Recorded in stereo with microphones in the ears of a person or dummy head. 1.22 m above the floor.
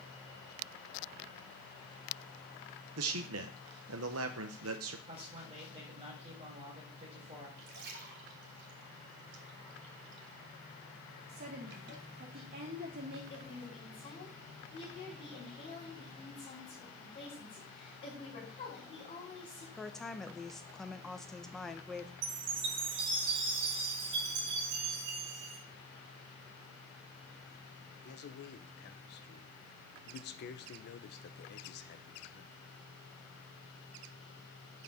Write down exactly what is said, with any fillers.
The sheep net and the labyrinth that sur- Consequently, they did not keep on logging fifty-four hours. Suddenly, at the end of the make-it-moving song, we appear to be inhaling the incense of complacency. If we repel it, we always see... For a time at least, Clement Austin's mind wavered. He has a way of tapestry. You would scarcely notice that the edges had been cut.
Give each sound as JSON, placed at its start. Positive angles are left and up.
{"t": 3.0, "sound": "a man speaking", "side_deg": -75, "distance_m": 0.8}
{"t": 5.1, "sound": "a man speaking", "side_deg": -35, "distance_m": 4.0}
{"t": 7.6, "sound": "a splash", "side_deg": -55, "distance_m": 3.0}
{"t": 11.3, "sound": "a woman speaking", "side_deg": -50, "distance_m": 2.5}
{"t": 13.3, "sound": "a woman speaking", "side_deg": 35, "distance_m": 3.5}
{"t": 19.8, "sound": "a woman speaking", "side_deg": 0, "distance_m": 1.0}
{"t": 22.2, "sound": "a chime", "side_deg": -70, "distance_m": 1.9}
{"t": 28.0, "sound": "a man speaking", "side_deg": 55, "distance_m": 1.0}